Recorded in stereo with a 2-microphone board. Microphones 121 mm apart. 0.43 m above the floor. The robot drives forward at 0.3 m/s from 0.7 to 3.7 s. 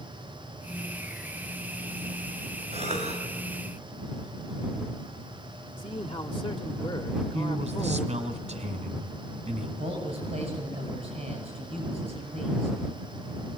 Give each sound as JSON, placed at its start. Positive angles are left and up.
{"t": 2.7, "sound": "a cough", "side_deg": -60, "distance_m": 3.0}
{"t": 5.8, "sound": "a man speaking", "side_deg": 45, "distance_m": 1.1}
{"t": 7.3, "sound": "a man speaking", "side_deg": -65, "distance_m": 2.5}
{"t": 9.8, "sound": "a man speaking", "side_deg": -55, "distance_m": 8.5}